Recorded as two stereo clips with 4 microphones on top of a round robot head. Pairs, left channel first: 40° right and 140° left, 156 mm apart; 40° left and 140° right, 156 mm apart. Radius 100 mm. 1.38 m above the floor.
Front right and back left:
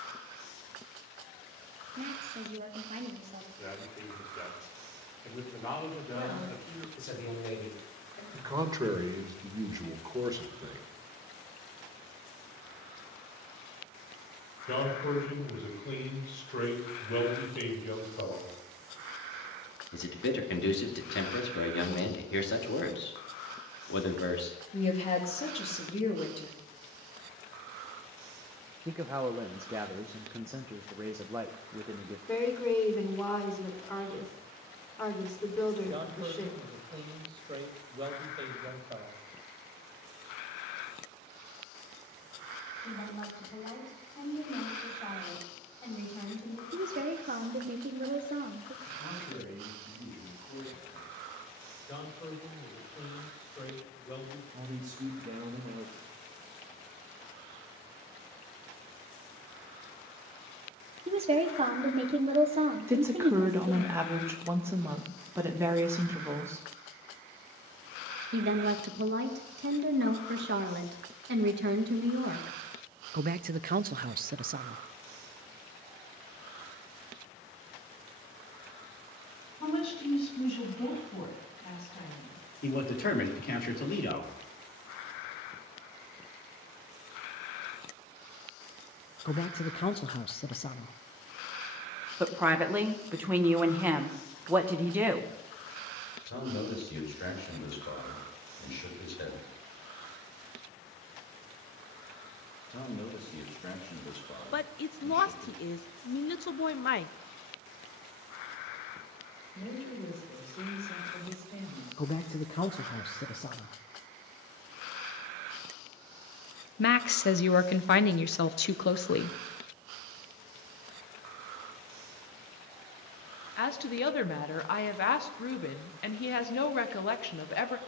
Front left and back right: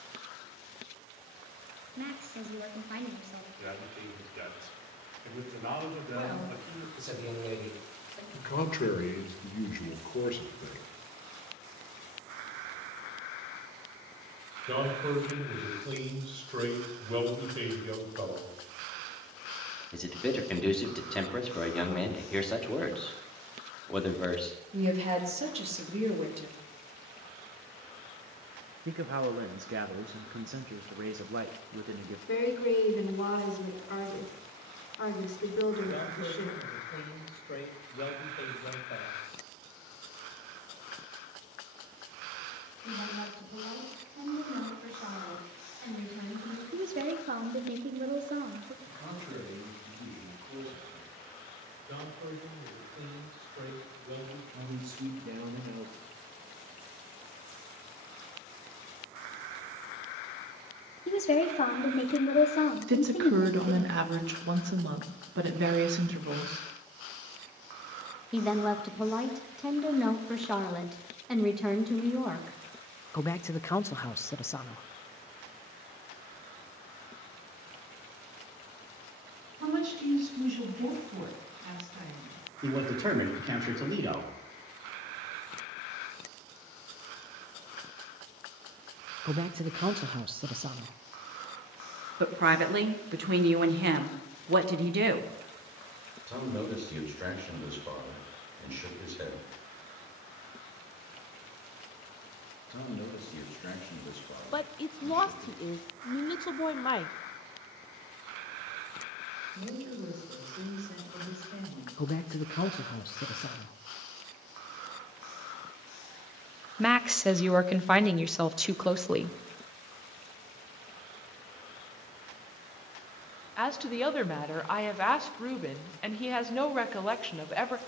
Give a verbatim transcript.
Max says you are confining yourself. Gravity with depth. And with the knowledge of them, well, the said the young lady. The contrary is the usual course of things. John Pershing is a clean, straight, well-behaved young fellow. Is it fit or conducive to temperance for a young man to hear such words? Or the verse, we have had such a severe winter. Think of how a lens gathers and concenters the rays of light within a gift. Very grave and wise with Argus. Argus, the builder John of the Pershing ship. is a clean, straight, well-behaved young fellow. He had loved a polite, homely note to Charlotte, and returned to me. He was very fond of making little songs. The contrary is the usual course of things. John Pershing is a clean, straight, well-behaved. Having sweet down and out. He was very fond of making little songs. Fits occurred on an average once a month, but at various intervals. He then left a polite, tender note for Charlotte, and returned to New York. Go back to the council house, said Asano. How much do you suppose you'll get for it? Asked Diana. He was determined to capture Toledo. Go back to the council house, said Asano. But privately, between you and him, what did he do? Tom noticed the abstraction of his father and shook his head. Tom noticed the abstraction of his father. But it's lost he is, me little boy Mike. Major Lislow soon sent for his family. Go back to the council house, said Asano. Max says you are confining yourself too closely. As to the other matter, I have asked Reuben, and he has no recollection of ever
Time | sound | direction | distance
2.0 | a woman speaking | 170° right | 2 m
3.6 | a man speaking | 110° right | 4.5 m
6.1 | a man speaking | 80° right | 6 m
8.3 | a man speaking | 70° left | 2.0 m
14.7 | a man speaking | 80° right | 6 m
19.9 | a man speaking | 45° right | 2.5 m
24.7 | a woman speaking | 90° right | 3 m
28.9 | a man speaking | 145° right | 0.8 m
32.3 | a woman speaking | 35° left | 3 m
35.9 | a man speaking | 80° left | 2.0 m
42.8 | a woman speaking | 110° right | 7 m
46.7 | a woman speaking | straight behind | 1.1 m
48.9 | a man speaking | 80° right | 9 m
51.9 | a man speaking | 110° right | 5 m
54.5 | a man speaking | 160° right | 1.7 m
61.1 | a woman speaking | 90° left | 1.2 m
62.9 | a woman speaking | 145° right | 1.6 m
68.3 | a woman speaking | 130° left | 1.9 m
73.1 | a man speaking | 115° left | 0.5 m
79.6 | a woman speaking | 95° right | 9.5 m
82.6 | a man speaking | 70° right | 3 m
89.2 | a man speaking | 90° right | 0.6 m
92.2 | a woman speaking | 140° right | 1.5 m
96.3 | a man speaking | 65° right | 6.5 m
102.7 | a man speaking | 15° left | 2 m
104.5 | a woman speaking | 25° right | 0.7 m
109.5 | a woman speaking | 95° right | 5.5 m
112.0 | a man speaking | 15° left | 0.9 m
116.8 | a woman speaking | 55° right | 0.8 m
123.6 | a woman speaking | 45° right | 1.3 m